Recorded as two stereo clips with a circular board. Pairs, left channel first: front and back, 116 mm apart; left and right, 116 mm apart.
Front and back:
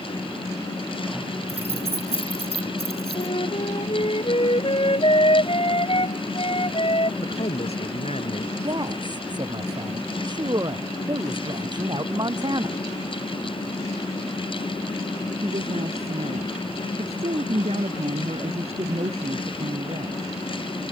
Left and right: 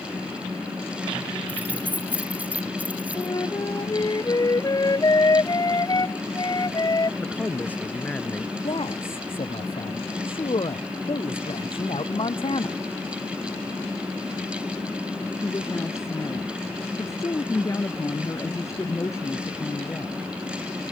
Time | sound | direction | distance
1.5 | keys jangling | 165° right | ?
3.1 | a flute | 35° left | ?
7.2 | a man speaking | 15° left | ?
8.6 | a man speaking | 130° left | ?
15.4 | a woman speaking | 155° left | ?